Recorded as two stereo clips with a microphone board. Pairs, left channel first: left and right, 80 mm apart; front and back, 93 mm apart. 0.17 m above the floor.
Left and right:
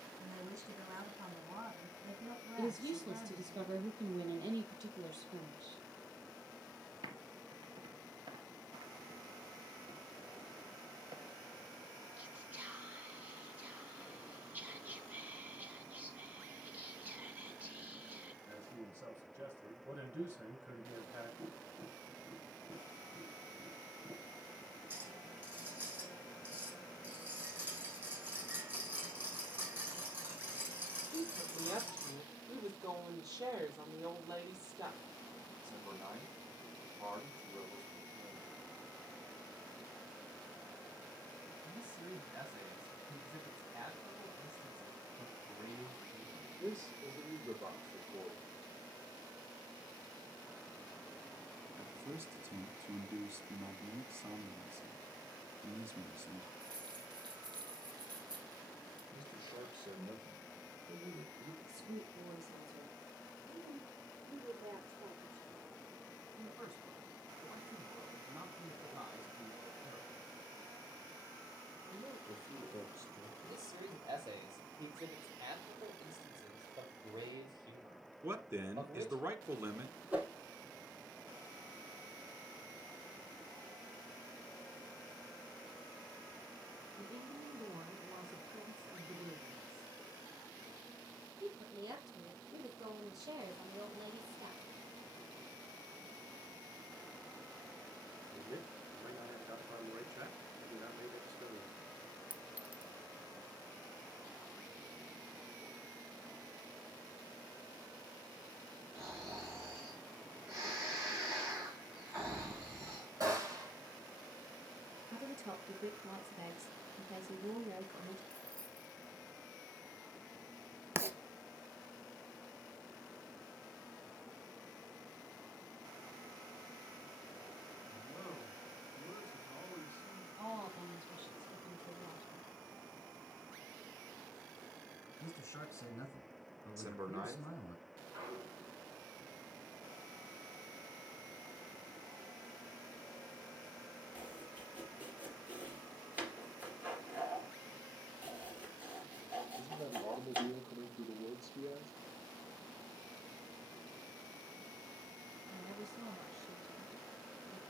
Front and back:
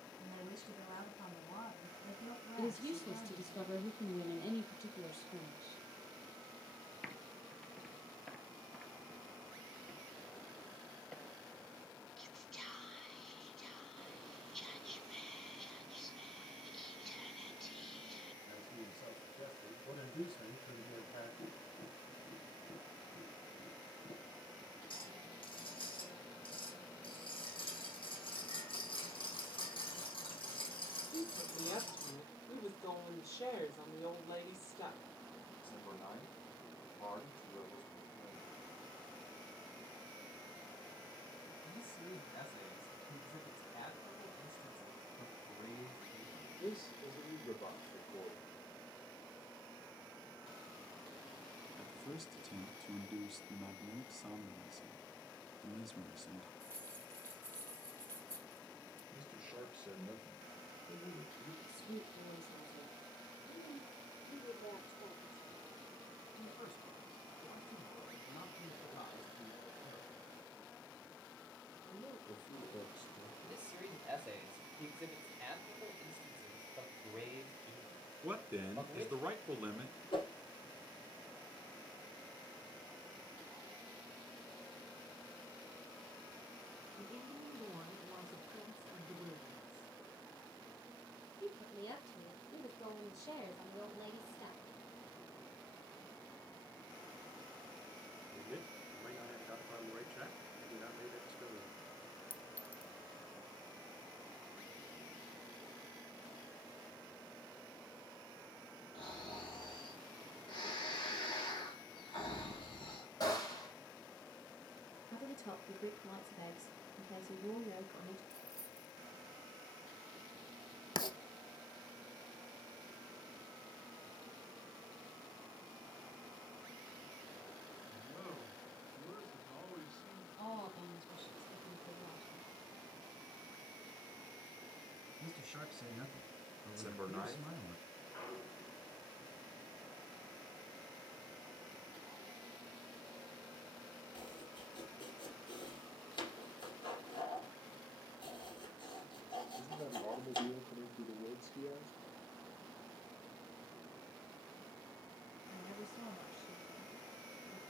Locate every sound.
0.2 s a woman speaking: 45° right, 7.5 m
2.6 s a woman speaking: 60° right, 4 m
7.0 s typing on a keyboard: 85° right, 1.3 m
12.2 s whispering: 80° right, 1.0 m
18.4 s a man speaking: 30° right, 7 m
21.4 s tapping: 15° right, 4.5 m
24.9 s a clink: 20° right, 5 m
31.1 s a woman speaking: 50° right, 5.5 m
35.6 s a man speaking: 20° right, 6 m
41.6 s a man speaking: 20° right, 7 m
46.6 s a man speaking: 35° right, 6 m
51.8 s a man speaking: 90° right, 1.3 m
56.6 s keys jangling: 65° right, 3.5 m
59.1 s a man speaking: 105° right, 3 m
61.6 s a woman speaking: 45° right, 5.5 m
64.2 s a woman speaking: 30° right, 6.5 m
66.3 s a man speaking: 20° right, 6 m
71.8 s a woman speaking: 35° right, 4 m
73.4 s a man speaking: 105° right, 3.5 m
78.2 s a man speaking: 120° right, 1.3 m
80.1 s a whoosh: 20° right, 2 m
87.0 s a woman speaking: 100° right, 1.8 m
91.4 s a woman speaking: 50° right, 4 m
98.3 s a man speaking: 100° right, 1.7 m
102.3 s a clink: 50° right, 0.7 m
108.9 s snoring: 35° right, 4 m
113.2 s a gunshot: 45° right, 7 m
115.1 s a woman speaking: 45° right, 2.5 m
118.3 s keys jangling: 25° left, 1.3 m
121.0 s writing: 30° right, 0.6 m
127.9 s a man speaking: 65° left, 1.3 m
130.4 s a woman speaking: 20° right, 6 m
135.2 s a man speaking: 105° left, 1.5 m
136.8 s a man speaking: 100° right, 2 m
138.1 s a clunk: 60° right, 2.5 m
144.2 s chopping: 20° right, 2.5 m
149.6 s a man speaking: 55° right, 2.5 m
155.5 s a woman speaking: 50° right, 3 m